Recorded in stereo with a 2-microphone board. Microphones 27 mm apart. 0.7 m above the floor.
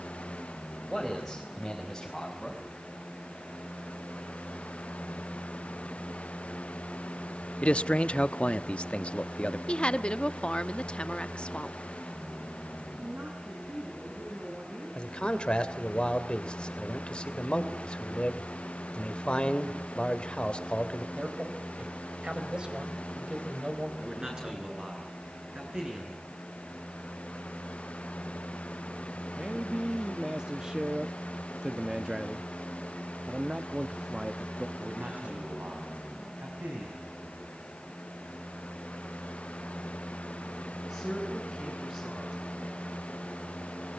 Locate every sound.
0.9 s a man speaking: 5° right (ahead or behind), 4 m; by 2.6 s 20° left (ahead or behind), 4.5 m
7.6 s a man speaking: 50° left (ahead or behind), 0.8 m
9.7 s a woman speaking: 40° left (ahead or behind), 0.8 m
13.0 s a woman speaking: 60° right (ahead or behind), 6.5 m
14.9 s a man speaking: 40° left (ahead or behind), 2.5 m
21.1 s a man speaking: 35° right (ahead or behind), 4.5 m
24.0 s a man speaking: 30° right (ahead or behind), 9 m
29.4 s a man speaking: 25° right (ahead or behind), 0.8 m
34.8 s a man speaking: 80° right, 5.5 m
40.9 s a woman speaking: 20° right (ahead or behind), 6.5 m